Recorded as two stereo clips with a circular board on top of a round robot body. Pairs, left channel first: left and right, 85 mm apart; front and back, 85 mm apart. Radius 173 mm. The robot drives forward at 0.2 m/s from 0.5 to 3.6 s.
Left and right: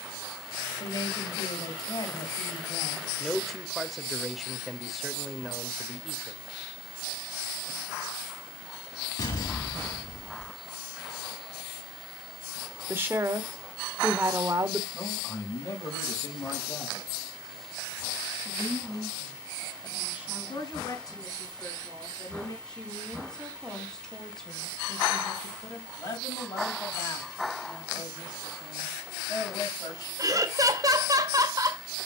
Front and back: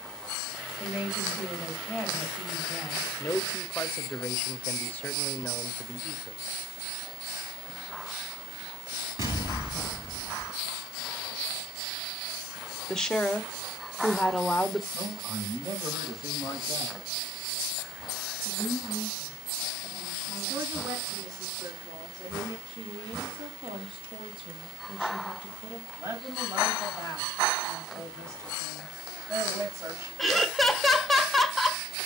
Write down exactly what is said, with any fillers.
No two parts of duration can be certainly known to be equal. The sheriff, who had allowed the... Oh, I never heard a thing like that. Mm-hmm. Doors are wet to Missus Bergwald, but in the key leans her horns towards her, and she had to put her gloves in the line for that. I told Mister Bergwald. Better wet first.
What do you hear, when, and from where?
0.8 s a woman speaking: 95° left, 3 m; by 3.1 s 105° left, 3.5 m
3.2 s a man speaking: straight ahead, 0.9 m
9.2 s an explosion: 125° left, 5 m
12.9 s a woman speaking: 75° right, 1.0 m
14.9 s a man speaking: 135° left, 4.5 m
18.4 s a woman speaking: 165° right, 3 m
20.5 s a woman speaking: 130° left, 4.5 m
22.7 s a woman speaking: 170° left, 3.5 m
26.0 s a woman speaking: 125° left, 5 m
30.2 s laughter: 90° right, 1.3 m